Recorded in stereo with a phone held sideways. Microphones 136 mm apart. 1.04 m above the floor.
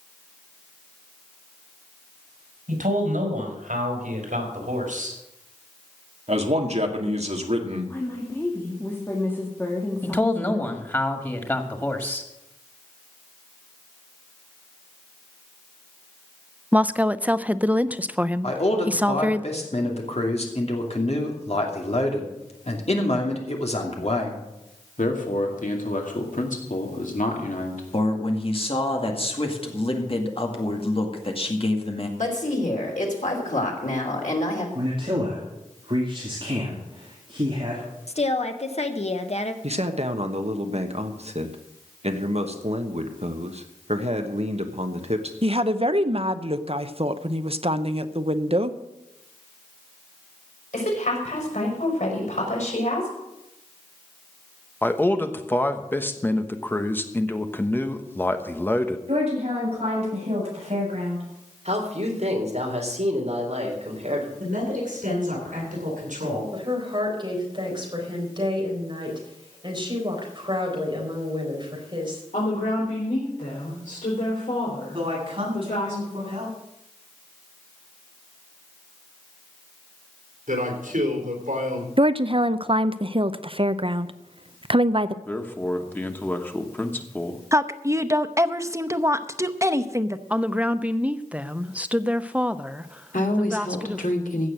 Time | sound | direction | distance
2.7 | a man speaking | 85° right | 5 m
6.3 | a man speaking | 55° right (ahead or behind) | 1.8 m
7.9 | a woman speaking | 20° left (ahead or behind) | 2 m
10.0 | a man speaking | 20° left (ahead or behind) | 1.6 m
16.7 | a woman speaking | 10° right (ahead or behind) | 0.5 m
18.4 | a man speaking | 55° left (ahead or behind) | 2.5 m
25.0 | a man speaking | 75° left (ahead or behind) | 2.5 m
27.9 | a man speaking | 45° left (ahead or behind) | 2 m
32.2 | a woman speaking | 70° left (ahead or behind) | 2.5 m
34.8 | a man speaking | 40° right (ahead or behind) | 2.5 m
38.1 | a woman speaking | 55° left (ahead or behind) | 1.0 m
39.6 | a man speaking | 55° right (ahead or behind) | 1.2 m
45.4 | a woman speaking | 45° right (ahead or behind) | 0.7 m
50.7 | a woman speaking | 70° left (ahead or behind) | 5.5 m
54.8 | a man speaking | 15° left (ahead or behind) | 1.2 m
59.1 | a woman speaking | 50° right (ahead or behind) | 8 m
61.6 | a man speaking | 55° right (ahead or behind) | 3.5 m
64.4 | a man speaking | 70° right (ahead or behind) | 9 m
66.5 | a woman speaking | 35° right (ahead or behind) | 4 m
72.3 | a woman speaking | 75° left (ahead or behind) | 4 m
74.9 | a man speaking | 40° right (ahead or behind) | 7.5 m
80.5 | a man speaking | 80° right | 3.5 m
82.0 | a woman speaking | 40° right (ahead or behind) | 0.5 m
85.2 | a man speaking | 15° left (ahead or behind) | 1.2 m
87.5 | a woman speaking | 20° right (ahead or behind) | 0.8 m
90.3 | a woman speaking | 10° right (ahead or behind) | 0.6 m
93.1 | a woman speaking | 85° left | 2.5 m